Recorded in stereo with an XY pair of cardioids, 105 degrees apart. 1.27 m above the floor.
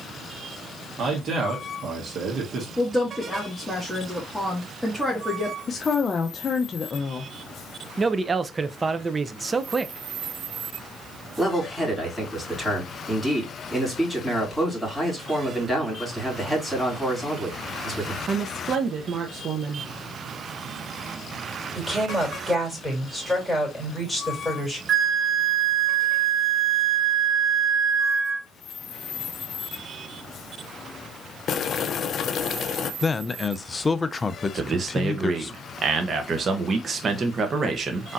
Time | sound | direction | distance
1.0 | a man speaking | 55° right | 1.6 m
2.8 | a woman speaking | 5° right | 1.9 m
5.7 | a woman speaking | 35° left | 0.8 m
8.0 | a man speaking | 30° right | 0.6 m
11.4 | a man speaking | straight ahead | 3 m
18.3 | a woman speaking | 50° right | 0.8 m
21.8 | a woman speaking | 5° left | 3 m
24.9 | a flute | 40° right | 0.7 m
31.5 | boiling | 55° left | 0.6 m
33.0 | a man speaking | 25° left | 0.5 m
34.5 | a man speaking | 40° right | 1.0 m